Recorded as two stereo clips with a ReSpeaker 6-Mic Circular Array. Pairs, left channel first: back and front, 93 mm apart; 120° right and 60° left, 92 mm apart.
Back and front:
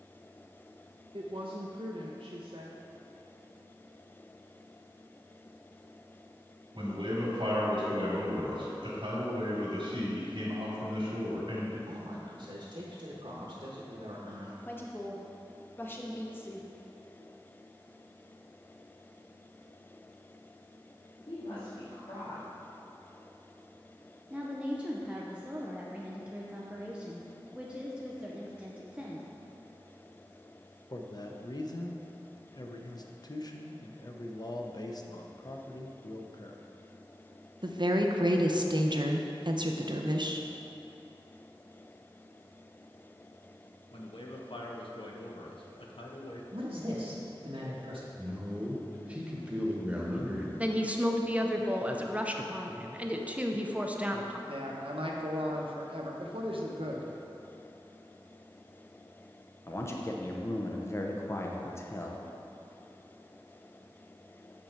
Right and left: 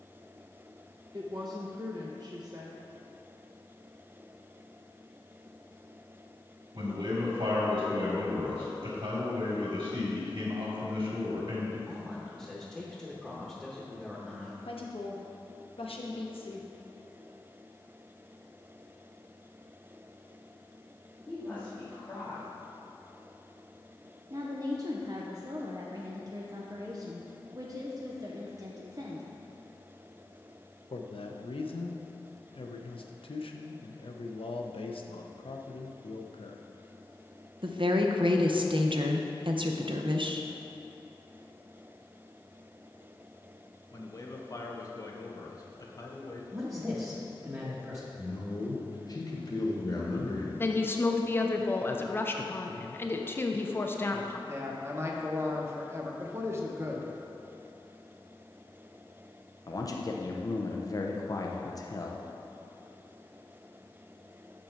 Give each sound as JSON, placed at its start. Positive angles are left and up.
{"t": 1.1, "sound": "a woman speaking", "azimuth_deg": 20, "distance_m": 0.7}
{"t": 6.7, "sound": "a man speaking", "azimuth_deg": 30, "distance_m": 2.0}
{"t": 11.9, "sound": "a man speaking", "azimuth_deg": -25, "distance_m": 0.9}
{"t": 14.6, "sound": "a woman speaking", "azimuth_deg": -115, "distance_m": 0.9}
{"t": 21.3, "sound": "a woman speaking", "azimuth_deg": 170, "distance_m": 1.7}
{"t": 24.3, "sound": "a woman speaking", "azimuth_deg": 70, "distance_m": 0.6}
{"t": 30.9, "sound": "a man speaking", "azimuth_deg": -135, "distance_m": 0.6}
{"t": 37.6, "sound": "a woman speaking", "azimuth_deg": 35, "distance_m": 0.5}
{"t": 43.9, "sound": "a man speaking", "azimuth_deg": -170, "distance_m": 0.9}
{"t": 46.5, "sound": "a man speaking", "azimuth_deg": 0, "distance_m": 1.0}
{"t": 48.2, "sound": "a man speaking", "azimuth_deg": -75, "distance_m": 1.1}
{"t": 50.6, "sound": "a woman speaking", "azimuth_deg": -70, "distance_m": 0.5}
{"t": 54.5, "sound": "a man speaking", "azimuth_deg": 0, "distance_m": 0.9}
{"t": 59.7, "sound": "a man speaking", "azimuth_deg": -135, "distance_m": 0.6}